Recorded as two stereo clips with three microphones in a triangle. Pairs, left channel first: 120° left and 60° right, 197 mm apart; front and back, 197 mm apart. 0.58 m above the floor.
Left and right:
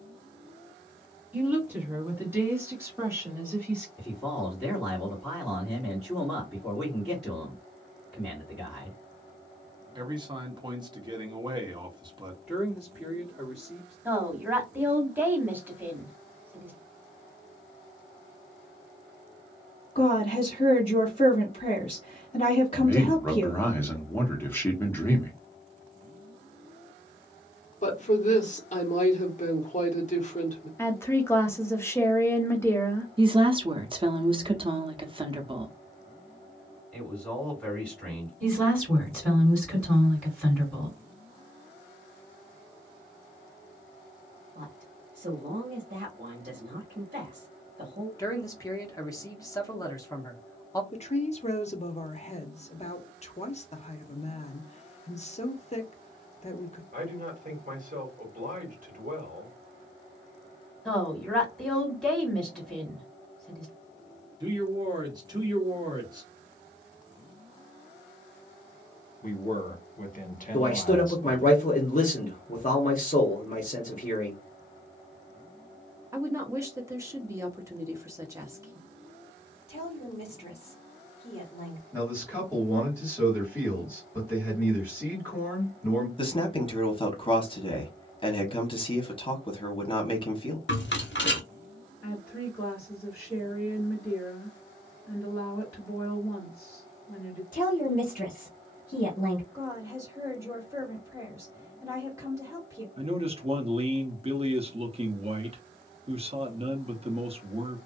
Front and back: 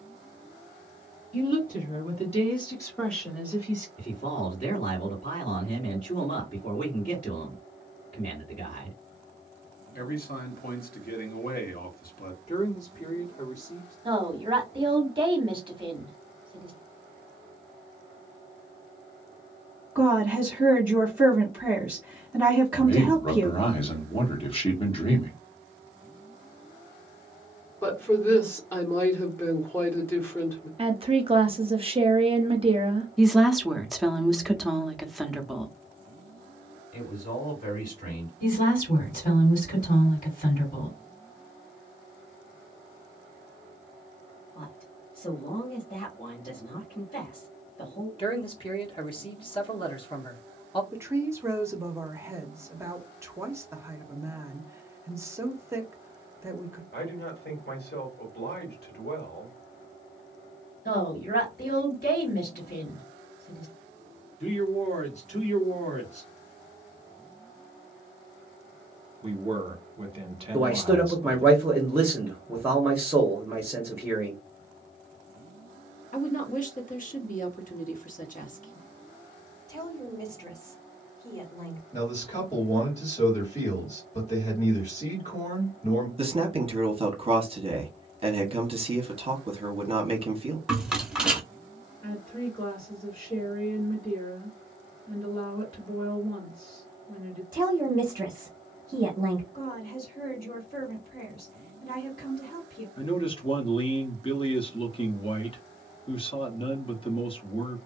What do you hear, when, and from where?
1.3 s a woman speaking: 20° left, 1.8 m; by 3.9 s 130° right, 1.3 m
4.0 s a man speaking: 30° left, 1.7 m
9.9 s a man speaking: straight ahead, 0.9 m
12.5 s a man speaking: 35° left, 1.8 m
14.1 s a woman speaking: 135° right, 1.0 m
19.9 s a woman speaking: 110° left, 1.3 m
22.7 s a man speaking: 45° left, 1.0 m
27.8 s a woman speaking: 75° left, 1.2 m
30.8 s a woman speaking: straight behind, 0.7 m
33.2 s a woman speaking: 90° right, 0.7 m
36.9 s a man speaking: 40° left, 2 m
38.4 s a woman speaking: 40° left, 2 m
44.5 s a woman speaking: 30° right, 1.4 m
48.2 s a man speaking: 50° left, 0.9 m
50.9 s a woman speaking: 115° left, 0.6 m
56.9 s a man speaking: 20° right, 1.6 m
60.9 s a woman speaking: 35° left, 1.9 m
64.4 s a man speaking: 5° right, 1.3 m
69.2 s a man speaking: 135° left, 0.9 m
70.5 s a man speaking: 105° left, 0.8 m
76.1 s a woman speaking: 10° left, 0.9 m
79.7 s a woman speaking: 65° left, 1.5 m
81.9 s a man speaking: 45° left, 1.8 m
86.2 s a man speaking: 155° left, 0.9 m
90.7 s a rattle: 95° left, 0.8 m
92.0 s a woman speaking: 50° left, 1.7 m
97.5 s a woman speaking: 120° left, 1.0 m
99.5 s a woman speaking: 10° left, 1.7 m
103.0 s a man speaking: 35° right, 0.7 m